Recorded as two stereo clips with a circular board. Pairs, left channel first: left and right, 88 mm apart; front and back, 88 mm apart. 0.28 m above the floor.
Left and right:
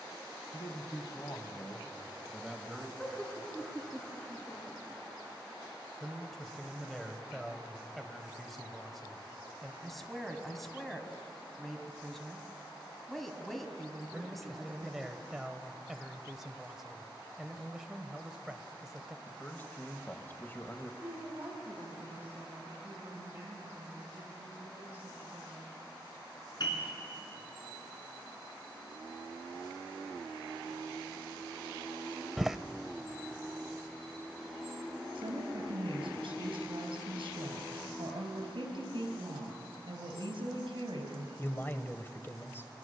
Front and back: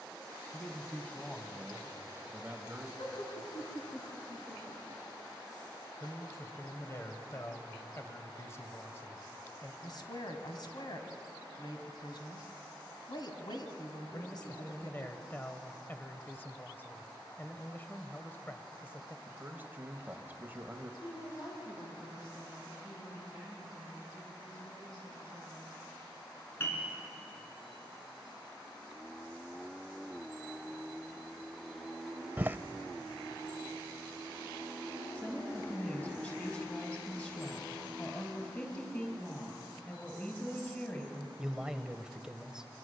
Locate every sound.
0.5 s a man speaking: 65° left, 3 m; by 2.9 s 155° right, 1.6 m
3.0 s laughter: 10° left, 3 m
6.0 s a man speaking: straight ahead, 1.6 m
9.8 s a woman speaking: straight ahead, 2 m
14.1 s a man speaking: 10° right, 1.1 m
19.3 s a man speaking: 135° left, 1.3 m
21.0 s a woman speaking: 25° right, 10 m
26.6 s a piano: 60° left, 4 m
32.4 s a door slam: 175° right, 0.6 m
35.1 s a woman speaking: 70° right, 4.5 m
41.4 s a man speaking: 110° left, 1.0 m